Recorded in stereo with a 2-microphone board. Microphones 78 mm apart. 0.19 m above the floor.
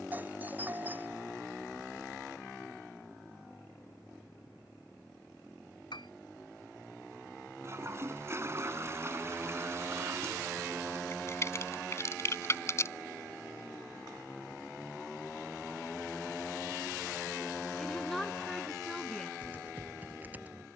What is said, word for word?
It has not occurred to Sylvia.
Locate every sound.
0.1 s a doorbell: 25° right (ahead or behind)
5.9 s a piano: 85° left
7.6 s a toilet flushing: 40° right (ahead or behind)
11.1 s a crack: 40° left (ahead or behind)
17.8 s a woman speaking: 5° left (ahead or behind)
19.4 s typing on a keyboard: 25° right (ahead or behind)